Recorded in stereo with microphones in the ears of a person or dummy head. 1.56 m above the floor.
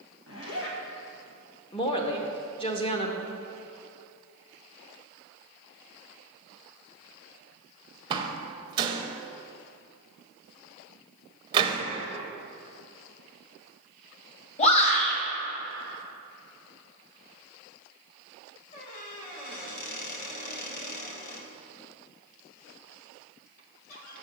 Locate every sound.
0.3 s a zipper: 75° left (ahead or behind), 1.3 m
1.7 s a woman speaking: 25° left (ahead or behind), 0.9 m
8.1 s a door slam: 25° right (ahead or behind), 0.7 m
14.6 s a shout: 40° left (ahead or behind), 2.5 m
18.7 s a squeak: 50° left (ahead or behind), 1.1 m